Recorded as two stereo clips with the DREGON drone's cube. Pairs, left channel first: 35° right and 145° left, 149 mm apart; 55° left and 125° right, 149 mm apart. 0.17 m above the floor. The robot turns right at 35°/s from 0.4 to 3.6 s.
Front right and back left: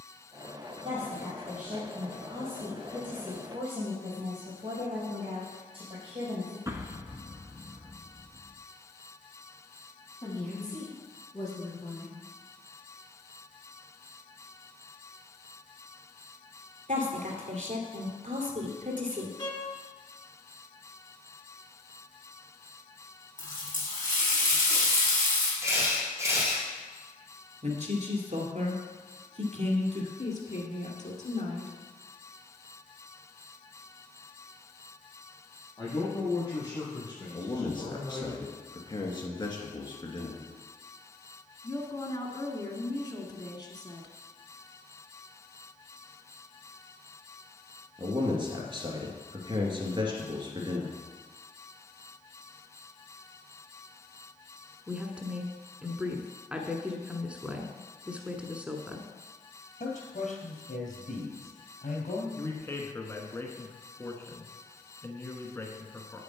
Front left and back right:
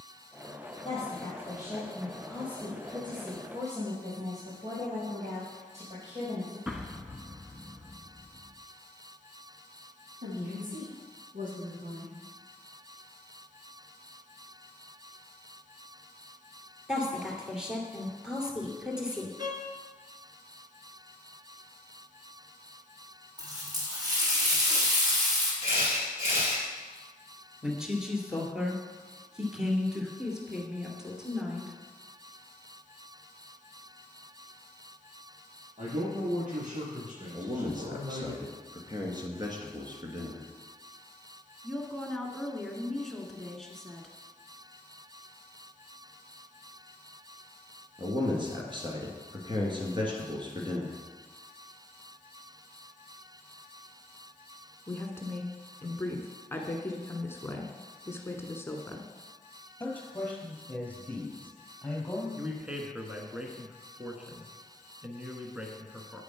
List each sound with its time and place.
0.8 s a woman speaking: 100° left, 4.5 m; by 6.6 s 165° right, 4.5 m
6.7 s an explosion: 165° left, 0.8 m
10.2 s a woman speaking: 100° right, 4.5 m
16.9 s a woman speaking: 150° left, 2 m
19.4 s a violin: 75° right, 1.6 m
23.4 s a running tap: 60° right, 3.5 m
25.6 s a camera shutter: 145° right, 4.5 m
27.6 s a man speaking: 150° left, 2.0 m
30.2 s a woman speaking: 40° right, 2.5 m
35.8 s a man speaking: 95° right, 4.5 m
37.3 s a man speaking: 75° right, 2.0 m
41.6 s a woman speaking: 30° right, 1.3 m
48.0 s a man speaking: 170° right, 2 m
54.9 s a woman speaking: 80° left, 1.1 m
59.8 s a man speaking: 20° right, 2.5 m
62.4 s a man speaking: 60° right, 1.0 m